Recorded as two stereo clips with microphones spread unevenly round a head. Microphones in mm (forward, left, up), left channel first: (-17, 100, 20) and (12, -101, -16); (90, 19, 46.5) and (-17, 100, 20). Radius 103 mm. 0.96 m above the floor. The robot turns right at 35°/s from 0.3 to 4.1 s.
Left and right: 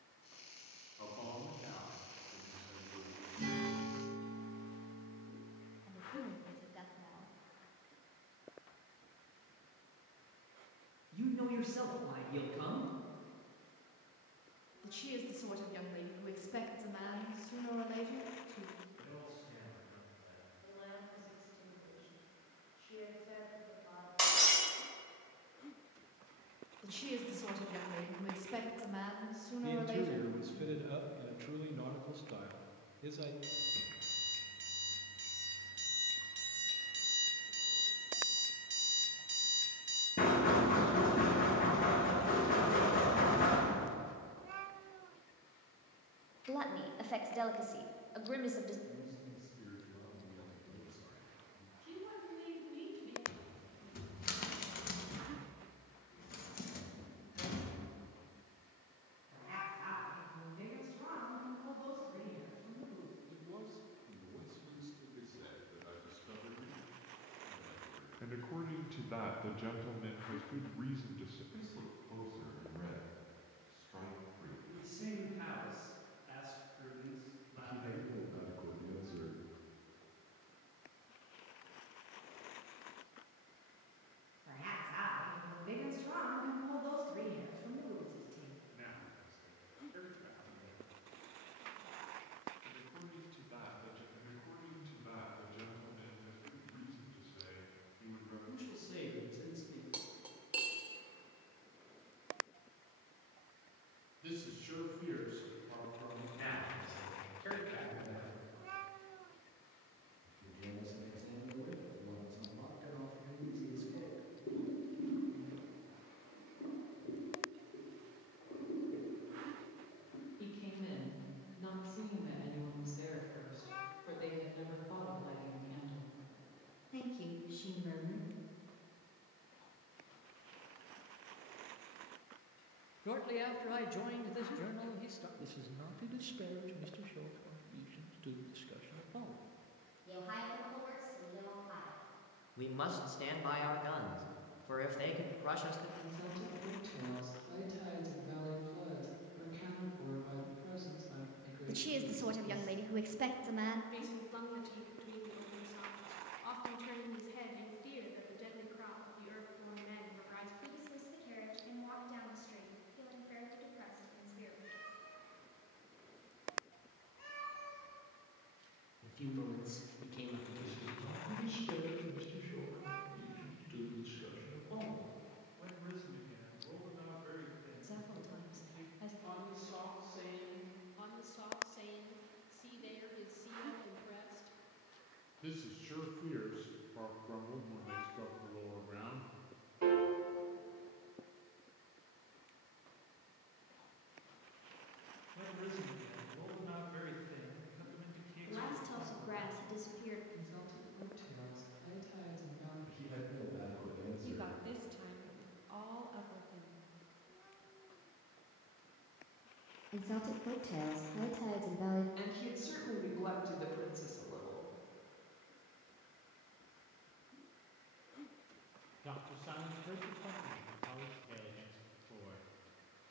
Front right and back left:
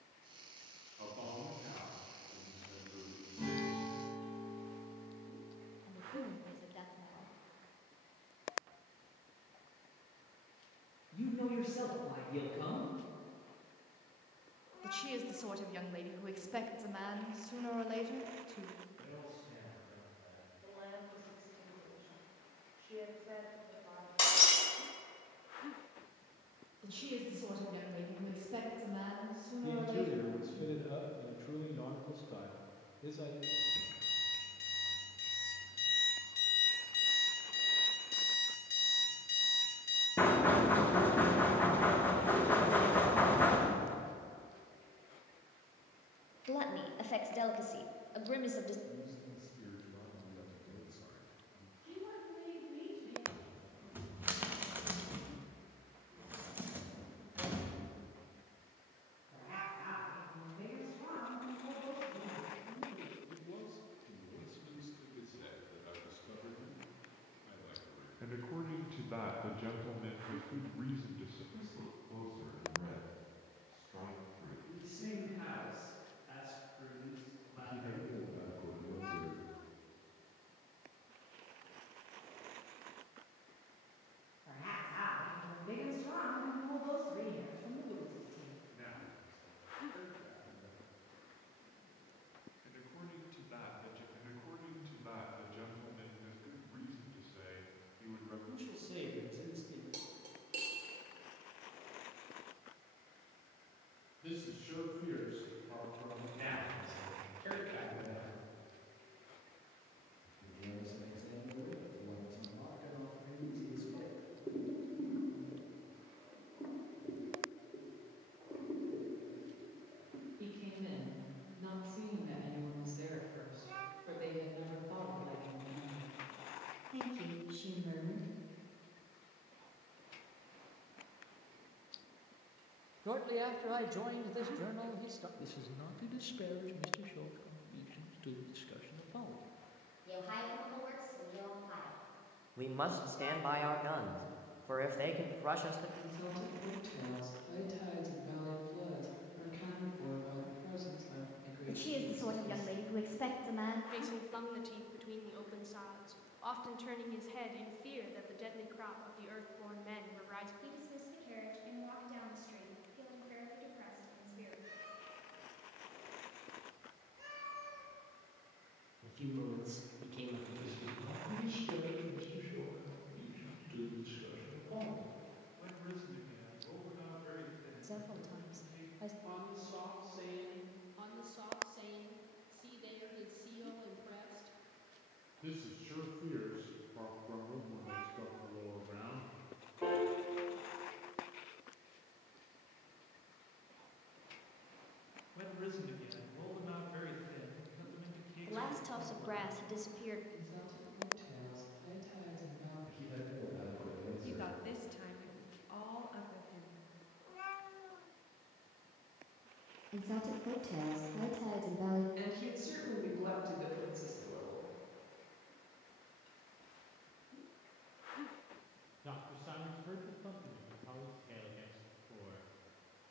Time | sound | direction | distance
1.0 | a man speaking | 135° left | 1.3 m
3.4 | a guitar | 135° right | 1.0 m
5.9 | a woman speaking | straight ahead | 0.9 m
11.1 | a man speaking | 90° right | 1.0 m
14.8 | a woman speaking | 60° left | 1.1 m
19.0 | a man speaking | 130° left | 2.5 m
20.6 | a woman speaking | 70° left | 2.5 m
24.2 | breaking glass | 10° left | 2 m
26.8 | a woman speaking | 165° right | 1.1 m
29.6 | a man speaking | 110° right | 0.6 m
33.4 | an alarm clock | 45° right | 1.2 m
40.2 | knocking | 45° left | 0.9 m
46.5 | a woman speaking | straight ahead | 0.8 m
48.9 | a man speaking | 25° left | 1.2 m
51.8 | a woman speaking | 140° right | 2.5 m
53.3 | a cupboard door | 105° left | 0.7 m
59.3 | a woman speaking | 145° right | 3 m
63.3 | a man speaking | 20° right | 1.2 m
68.2 | a man speaking | 155° right | 0.5 m
71.5 | a man speaking | 160° right | 1.3 m
74.7 | a man speaking | 130° right | 2.5 m
77.6 | a man speaking | 80° right | 0.8 m
84.5 | a woman speaking | 110° right | 1.1 m
88.7 | a man speaking | 130° right | 1.5 m
92.6 | a man speaking | 20° right | 1.3 m
94.1 | a man speaking | 70° left | 2 m
98.5 | a man speaking | 120° left | 1.4 m
99.9 | cutlery clinking | 165° right | 0.5 m
104.2 | a man speaking | 125° right | 1.9 m
106.3 | a man speaking | 135° left | 2.5 m
110.2 | a man speaking | 55° right | 1.7 m
113.4 | boiling | 55° left | 1.4 m
120.4 | a woman speaking | 145° left | 2.5 m
126.9 | a woman speaking | 150° left | 1.3 m
133.1 | a man speaking | 130° left | 0.6 m
135.4 | a man speaking | 35° right | 0.6 m
140.1 | a woman speaking | 20° left | 3 m
142.6 | a man speaking | 85° left | 0.8 m
146.0 | a woman speaking | 15° right | 2.5 m
151.7 | a woman speaking | 120° right | 0.5 m
153.9 | a woman speaking | 55° left | 1.1 m
160.6 | a woman speaking | 145° left | 1.4 m
164.6 | a cat meowing | 75° left | 2.5 m
169.0 | a man speaking | 150° left | 1.1 m
170.6 | a man speaking | 160° left | 2.5 m
175.6 | a man speaking | 10° right | 3 m
177.8 | a woman speaking | 85° left | 1.1 m
179.2 | a woman speaking | 160° right | 2.5 m
181.0 | a woman speaking | 155° left | 0.9 m
185.4 | a man speaking | 160° right | 0.7 m
189.8 | a piano | 130° right | 1.1 m
195.3 | a man speaking | 60° right | 1.1 m
198.4 | a woman speaking | 60° left | 1.0 m
200.3 | a woman speaking | 125° left | 2.5 m
202.8 | a man speaking | 135° right | 2 m
204.2 | a woman speaking | 35° right | 0.8 m
209.9 | a woman speaking | straight behind | 0.5 m
212.2 | a woman speaking | 165° left | 1.8 m
219.0 | a man speaking | 155° right | 0.6 m